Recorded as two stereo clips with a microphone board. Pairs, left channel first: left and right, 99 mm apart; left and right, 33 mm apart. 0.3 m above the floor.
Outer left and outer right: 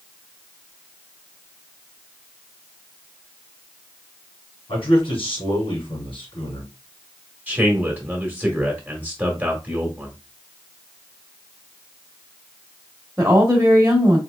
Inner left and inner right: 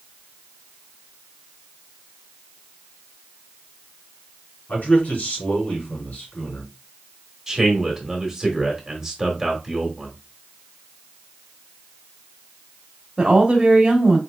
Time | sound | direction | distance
4.7 | a man speaking | 70° left (ahead or behind) | 3 m
7.5 | a man speaking | 20° right (ahead or behind) | 1.4 m
13.2 | a woman speaking | 25° right (ahead or behind) | 1.1 m